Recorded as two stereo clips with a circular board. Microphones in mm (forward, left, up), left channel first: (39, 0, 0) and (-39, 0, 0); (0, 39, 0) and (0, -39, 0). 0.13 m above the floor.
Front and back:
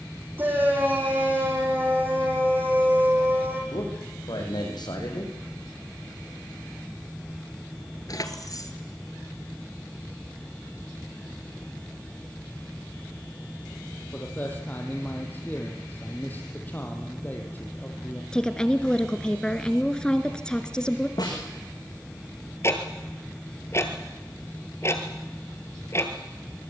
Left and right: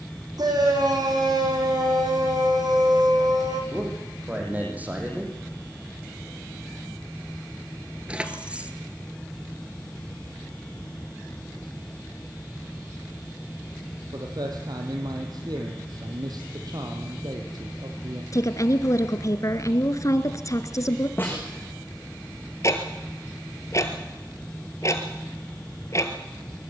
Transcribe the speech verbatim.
Whoop, go ahead and edit decidedly. For the first time in my experience, I missed the charm and gaiety of the... Take up any political paper, and you will find that the text is oblivious.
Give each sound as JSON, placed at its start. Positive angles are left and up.
{"t": 0.4, "sound": "a shout", "azimuth_deg": -115, "distance_m": 7.5}
{"t": 3.7, "sound": "a man speaking", "azimuth_deg": -20, "distance_m": 6.5}
{"t": 8.1, "sound": "keys jangling", "azimuth_deg": -20, "distance_m": 1.7}
{"t": 14.1, "sound": "a man speaking", "azimuth_deg": -65, "distance_m": 3.5}
{"t": 18.3, "sound": "a woman speaking", "azimuth_deg": 75, "distance_m": 1.6}
{"t": 21.2, "sound": "a snare drum", "azimuth_deg": 25, "distance_m": 7.5}
{"t": 22.6, "sound": "ticking", "azimuth_deg": 50, "distance_m": 2.0}